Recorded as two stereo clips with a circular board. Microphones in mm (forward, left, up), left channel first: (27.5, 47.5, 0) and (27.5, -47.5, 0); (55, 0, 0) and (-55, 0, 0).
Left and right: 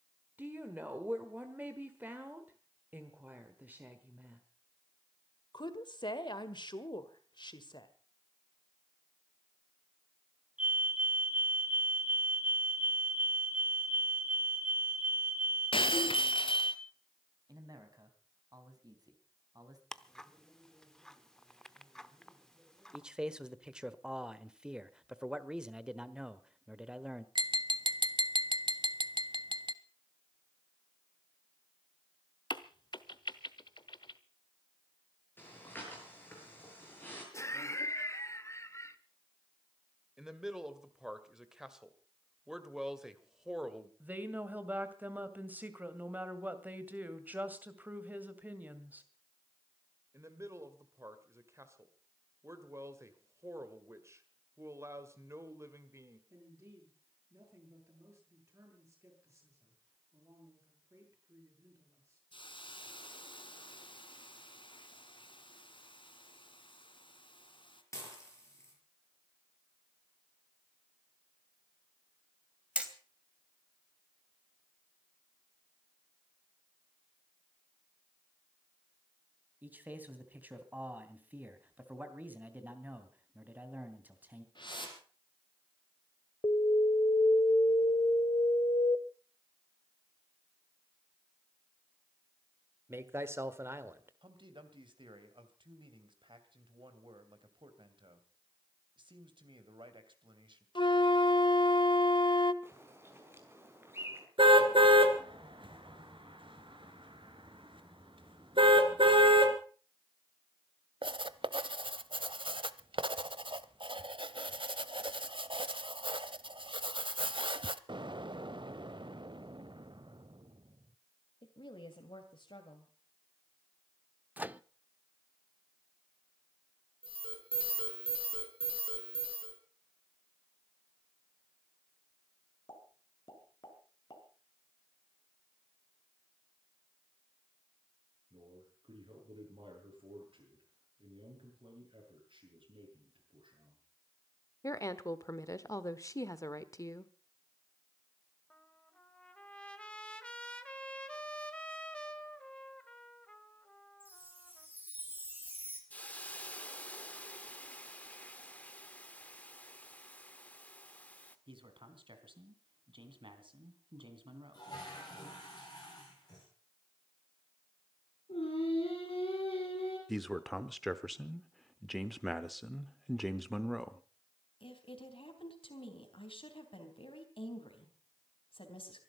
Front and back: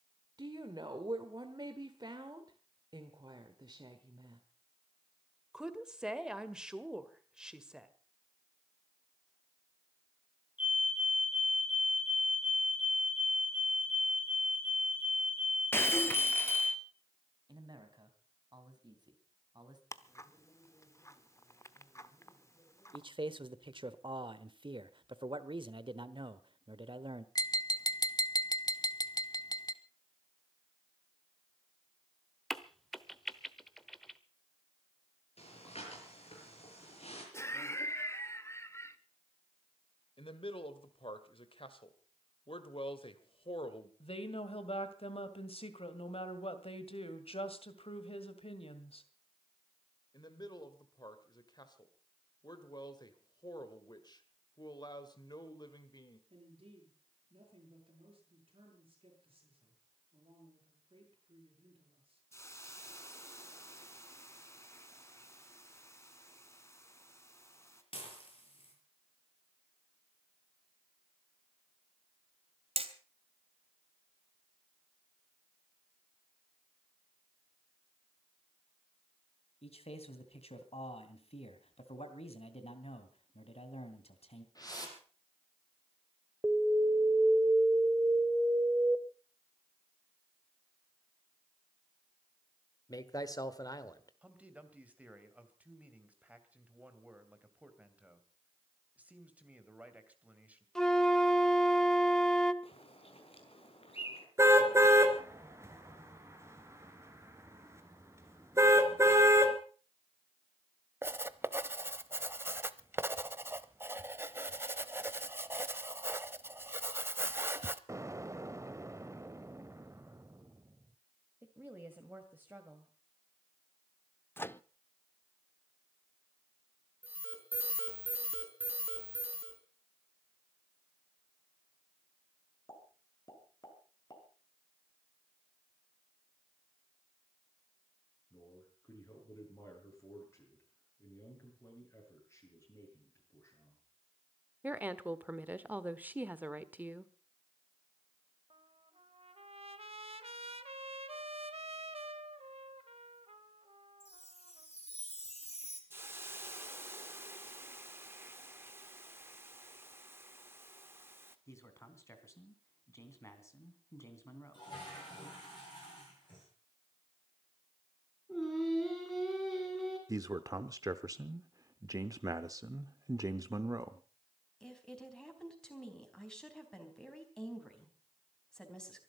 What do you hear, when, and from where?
0.4 s a woman speaking: 150° right, 1.6 m
5.5 s a woman speaking: 100° left, 1.7 m
10.6 s a fire alarm: 15° right, 3 m
15.7 s breaking glass: 70° left, 1.2 m
17.5 s a man speaking: 135° right, 3.5 m
19.9 s ticking: 15° left, 1.0 m
22.9 s a man speaking: 170° right, 1.2 m
27.4 s tapping: 55° right, 0.8 m
32.5 s a crack: 85° left, 1.0 m
35.4 s breathing: 20° left, 7.5 m
37.3 s laughter: 50° left, 1.2 m
40.2 s a man speaking: 5° right, 2.0 m
44.0 s a woman speaking: 20° right, 2 m
50.1 s a man speaking: 40° right, 2.0 m
56.3 s a man speaking: 145° right, 9 m
62.3 s a hiss: 65° left, 2.5 m
67.9 s dishes clattering: 35° left, 7 m
72.8 s hammering: 165° right, 2.5 m
79.6 s a man speaking: 20° right, 2.5 m
84.5 s a whoosh: 55° left, 5 m
86.4 s an alarm: 115° left, 1.4 m
92.9 s a man speaking: 40° right, 1.6 m
94.2 s a man speaking: 105° right, 2.5 m
100.8 s a flute: 85° left, 0.9 m
102.6 s a bird: 25° right, 4.5 m
104.4 s a car horn: 115° right, 2.5 m
111.0 s writing: 110° right, 0.8 m
117.9 s an explosion: 120° right, 0.6 m
121.4 s a woman speaking: 110° left, 1.8 m
124.4 s a microwave: 40° right, 0.5 m
127.0 s an alarm: 105° right, 4.5 m
132.7 s a pop: 50° left, 4.5 m
138.3 s a man speaking: 65° right, 7.5 m
144.6 s a woman speaking: 115° left, 1.1 m
148.5 s a trumpet: 170° left, 1.5 m
154.0 s a chime: 20° right, 4 m
155.9 s a hiss: 145° left, 1.2 m
161.5 s a man speaking: 65° right, 3 m
164.5 s a toilet flushing: 45° left, 9 m
168.3 s singing: 85° left, 6.5 m
170.1 s a man speaking: straight behind, 0.8 m
174.6 s a woman speaking: 85° left, 3.5 m